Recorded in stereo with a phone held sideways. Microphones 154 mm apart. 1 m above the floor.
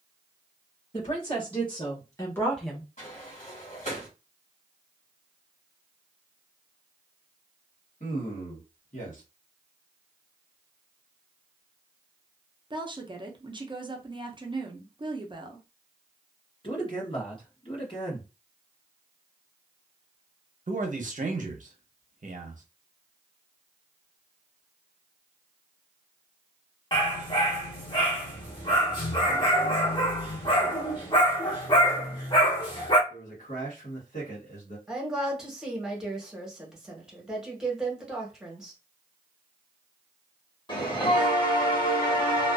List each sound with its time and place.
0.9 s a woman speaking: 45° left (ahead or behind), 1.4 m; by 2.9 s 10° right (ahead or behind), 0.7 m
3.0 s a sliding door: 50° left (ahead or behind), 1.6 m
8.0 s a man speaking: 55° left (ahead or behind), 1.3 m
12.7 s a woman speaking: 30° right (ahead or behind), 0.6 m
16.6 s a man speaking: 35° left (ahead or behind), 0.8 m
20.7 s a man speaking: 55° right (ahead or behind), 0.7 m
26.9 s a dog barking: 30° left (ahead or behind), 1.0 m
33.1 s a man speaking: 60° left (ahead or behind), 1.2 m
34.9 s a woman speaking: 5° right (ahead or behind), 1.1 m
40.7 s a bell: 30° left (ahead or behind), 1.2 m